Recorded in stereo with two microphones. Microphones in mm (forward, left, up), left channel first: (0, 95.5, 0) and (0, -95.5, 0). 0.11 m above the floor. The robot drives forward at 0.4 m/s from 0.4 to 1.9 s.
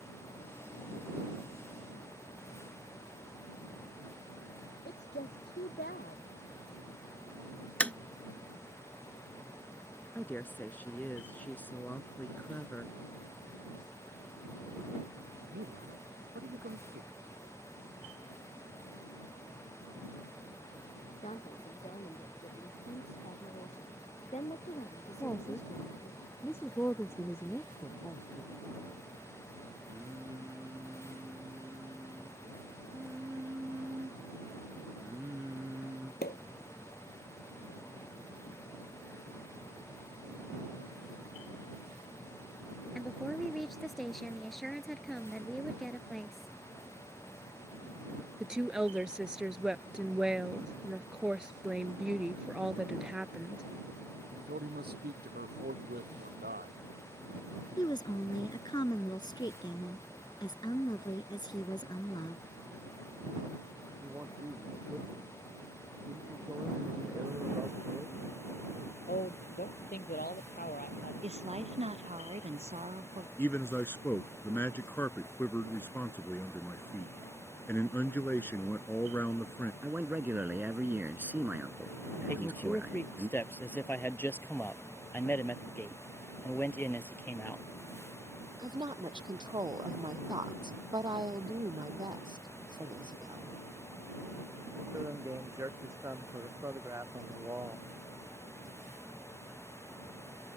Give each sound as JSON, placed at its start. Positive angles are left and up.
{"t": 4.8, "sound": "a woman speaking", "side_deg": 70}
{"t": 7.8, "sound": "tapping", "side_deg": 10}
{"t": 10.2, "sound": "a woman speaking", "side_deg": 10}
{"t": 15.5, "sound": "a man speaking", "side_deg": -75}
{"t": 21.2, "sound": "a woman speaking", "side_deg": 40}
{"t": 25.2, "sound": "a woman speaking", "side_deg": 15}
{"t": 29.9, "sound": "singing", "side_deg": -15}
{"t": 36.2, "sound": "a pop", "side_deg": 65}
{"t": 43.0, "sound": "a woman speaking", "side_deg": 0}
{"t": 48.4, "sound": "a woman speaking", "side_deg": -5}
{"t": 54.3, "sound": "a man speaking", "side_deg": -60}
{"t": 57.8, "sound": "a woman speaking", "side_deg": 25}
{"t": 64.0, "sound": "a man speaking", "side_deg": -15}
{"t": 69.1, "sound": "a man speaking", "side_deg": 60}
{"t": 71.2, "sound": "a woman speaking", "side_deg": -35}
{"t": 73.4, "sound": "a man speaking", "side_deg": 15}
{"t": 79.8, "sound": "a man speaking", "side_deg": -10}
{"t": 82.3, "sound": "a man speaking", "side_deg": 10}
{"t": 88.6, "sound": "a woman speaking", "side_deg": -25}
{"t": 94.9, "sound": "a man speaking", "side_deg": -15}